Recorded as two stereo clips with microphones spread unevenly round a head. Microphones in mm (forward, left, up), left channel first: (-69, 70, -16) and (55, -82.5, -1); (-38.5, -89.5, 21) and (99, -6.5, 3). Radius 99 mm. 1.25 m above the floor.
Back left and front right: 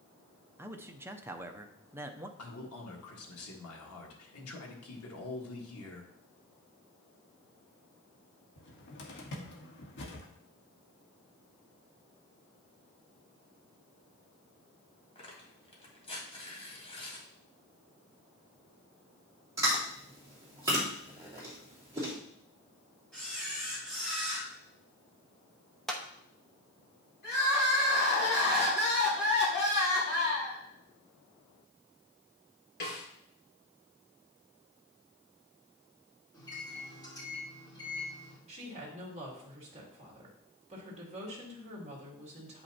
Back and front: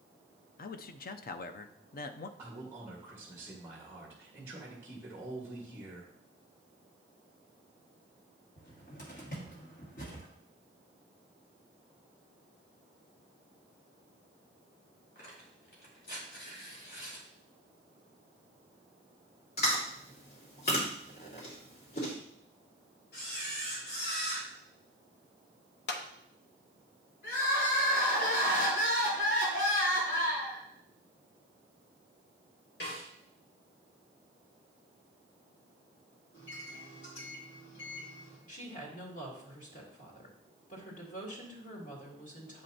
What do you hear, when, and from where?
0.6 s a man speaking: 130° right, 0.6 m
2.4 s a man speaking: 110° left, 1.6 m
8.6 s a cupboard door: 160° left, 1.4 m
15.2 s tearing paper: 170° right, 1.9 m
19.6 s chewing: 125° right, 2.5 m
23.1 s a camera shutter: 145° right, 4 m
25.9 s a clap: 140° right, 0.9 m
27.2 s crying: 165° left, 4.5 m
32.8 s a snare drum: 170° left, 2.5 m
36.3 s a microwave: 160° right, 3 m
38.5 s a woman speaking: 110° right, 2.5 m